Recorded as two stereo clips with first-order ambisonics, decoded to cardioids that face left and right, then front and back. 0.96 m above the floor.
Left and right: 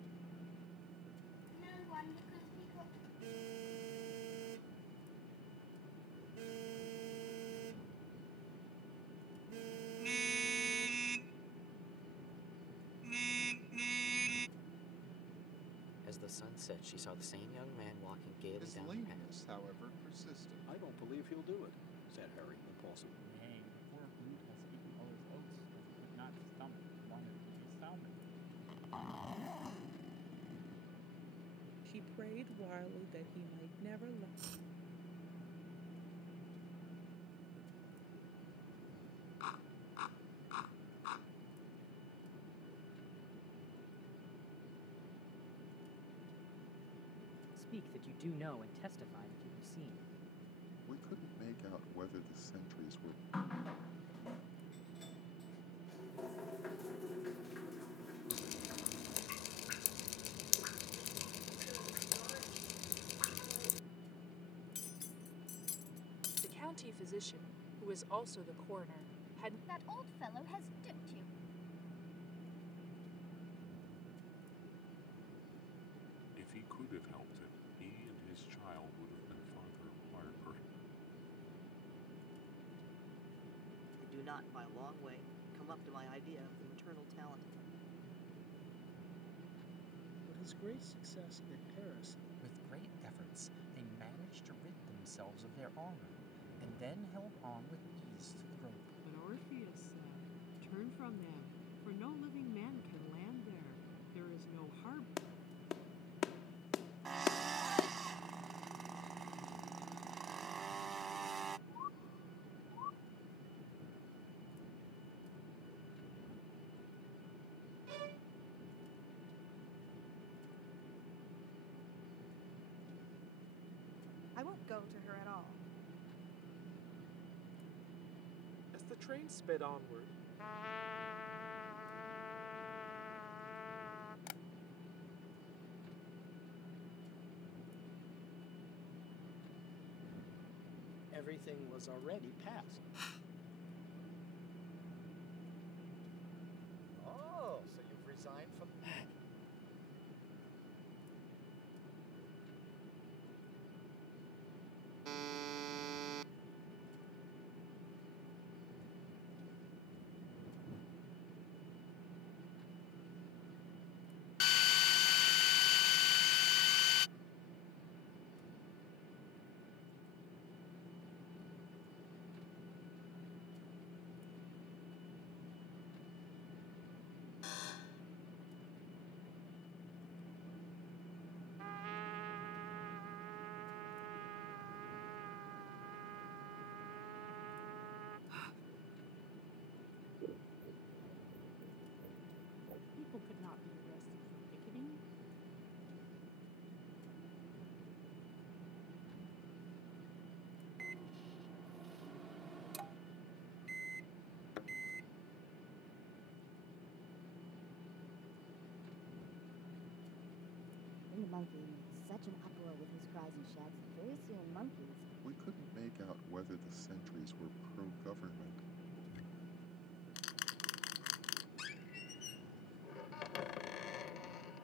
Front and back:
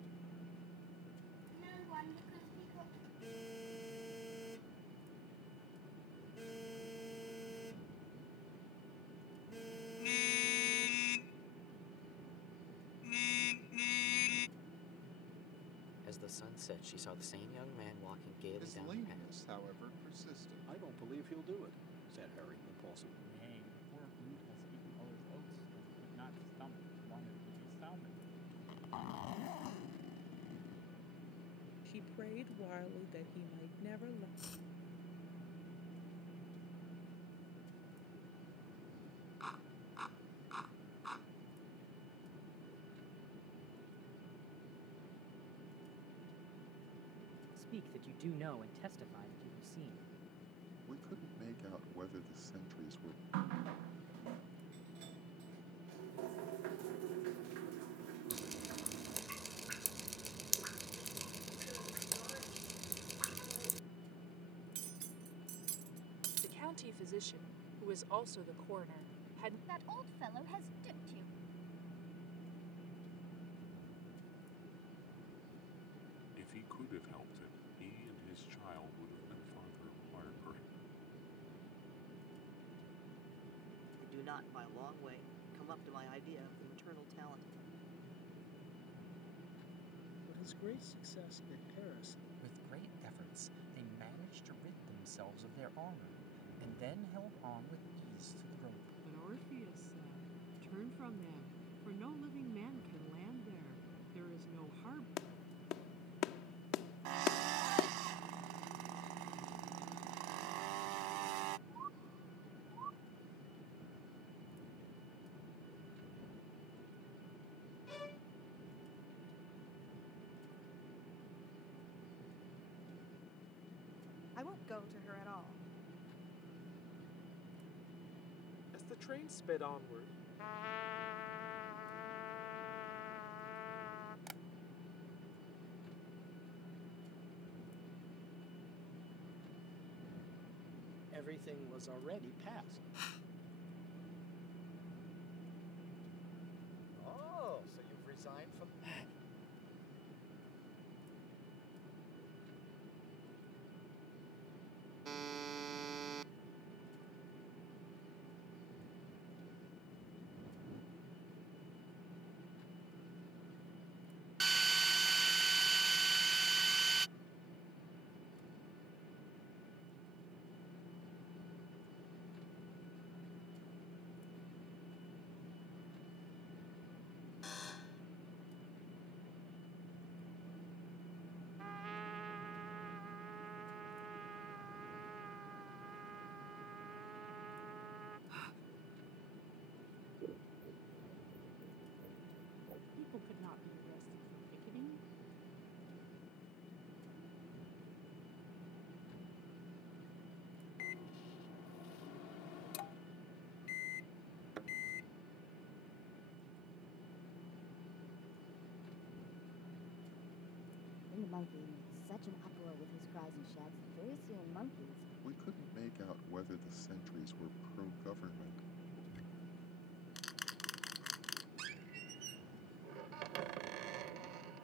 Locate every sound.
1.5 s a child speaking: 150° left
3.2 s a phone buzzing: 95° right
10.0 s a car horn: 15° right
16.0 s a man speaking: 40° left
18.6 s a man speaking: 160° right
20.7 s a man speaking: 115° left
23.2 s a man speaking: 100° right
28.5 s a zipper: 10° left
31.9 s a woman speaking: 40° right
34.4 s chopping: 70° right
39.4 s a clap: 90° left
47.6 s a man speaking: straight behind
50.9 s a man speaking: 110° left
53.3 s a running tap: 170° left
58.3 s dripping: 100° left
64.8 s cutlery clinking: 150° left
66.4 s a woman speaking: 175° right
69.7 s a woman speaking: 165° left
76.4 s a man speaking: 40° left
84.0 s a man speaking: 155° right
90.3 s a man speaking: 10° right
92.4 s a man speaking: 165° right
99.0 s a woman speaking: 115° left
105.2 s a clap: 35° left
107.0 s a drill: 160° right
111.7 s a bird: 120° left
117.9 s a violin: 80° right
124.3 s a woman speaking: 85° right
128.7 s a woman speaking: 55° right
130.4 s a trumpet: 20° left
134.3 s tapping: 105° left
141.1 s a man speaking: 115° left
142.9 s a whoosh: 20° left
147.0 s a man speaking: 35° right
148.8 s a gasp: 70° left
155.1 s a buzzer: 125° right
164.4 s a drill: 105° left
177.4 s a buzzer: 75° left
181.6 s a trumpet: 115° right
188.3 s a gasp: 135° right
190.2 s scissors: 125° right
193.0 s a woman speaking: straight behind
200.8 s a microwave: 15° right
204.6 s a thud: 125° left
211.1 s a woman speaking: 50° right
215.2 s a man speaking: 30° right
219.1 s ticking: 80° left
221.6 s a squeak: 145° left